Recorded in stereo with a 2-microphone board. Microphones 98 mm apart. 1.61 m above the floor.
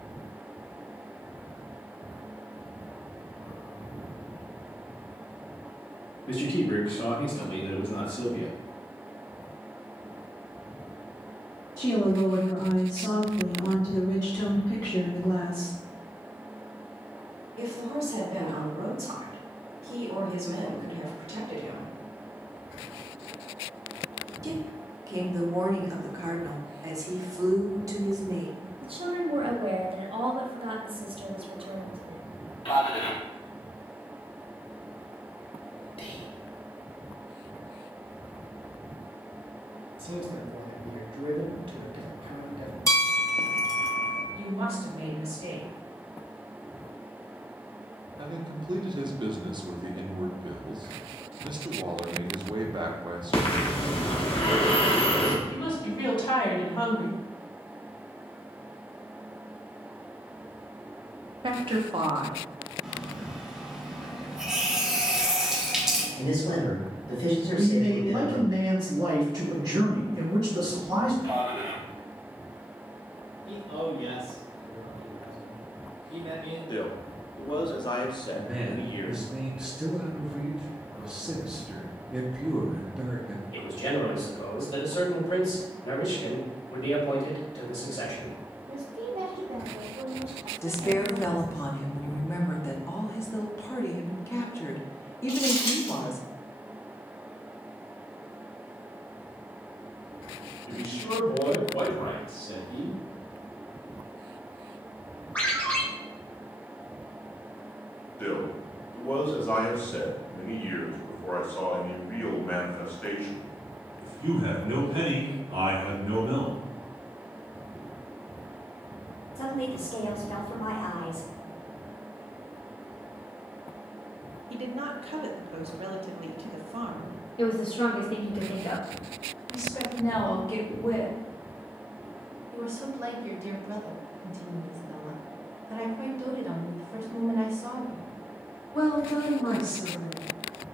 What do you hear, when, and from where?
6.3 s a man speaking: 55° left (ahead or behind), 0.9 m
11.8 s a woman speaking: 35° left (ahead or behind), 0.8 m
17.6 s a woman speaking: 70° right (ahead or behind), 1.7 m
24.4 s a woman speaking: 35° right (ahead or behind), 0.7 m
28.8 s a woman speaking: 60° right (ahead or behind), 0.7 m
32.6 s a man speaking: 60° left (ahead or behind), 1.5 m
36.0 s whispering: 60° left (ahead or behind), 1.1 m
40.0 s a man speaking: 60° right (ahead or behind), 1.3 m
42.9 s a bell: 30° left (ahead or behind), 0.5 m
44.3 s a woman speaking: 70° right (ahead or behind), 1.5 m
48.2 s a man speaking: 45° right (ahead or behind), 0.6 m
53.3 s breathing: 60° left (ahead or behind), 0.7 m
55.5 s a woman speaking: 45° left (ahead or behind), 1.1 m
61.4 s a woman speaking: 55° right (ahead or behind), 0.6 m
62.8 s a running tap: 5° right (ahead or behind), 0.7 m
66.2 s a man speaking: 80° left, 1.8 m
67.5 s a man speaking: 55° right (ahead or behind), 1.6 m
71.2 s a man speaking: 50° right (ahead or behind), 1.2 m
73.5 s a man speaking: 80° right, 1.7 m
76.7 s a man speaking: 45° left (ahead or behind), 0.6 m
78.3 s a man speaking: 10° right (ahead or behind), 0.6 m
83.5 s a man speaking: 75° left (ahead or behind), 1.8 m
88.7 s a woman speaking: 80° right, 0.8 m
90.6 s a woman speaking: 25° left (ahead or behind), 0.5 m
95.3 s crumpling: 55° left (ahead or behind), 1.4 m
100.7 s a man speaking: 75° left (ahead or behind), 1.8 m
105.3 s a ringtone: 15° left (ahead or behind), 1.0 m
108.2 s a man speaking: 20° left (ahead or behind), 1.0 m
114.0 s a man speaking: 60° right (ahead or behind), 1.5 m
119.3 s a woman speaking: 65° left (ahead or behind), 1.2 m
124.5 s a woman speaking: 70° right (ahead or behind), 0.6 m
127.4 s a woman speaking: 55° left (ahead or behind), 0.6 m
129.5 s a woman speaking: 30° left (ahead or behind), 0.9 m
132.5 s a woman speaking: 25° right (ahead or behind), 0.9 m
138.7 s a woman speaking: 45° left (ahead or behind), 1.3 m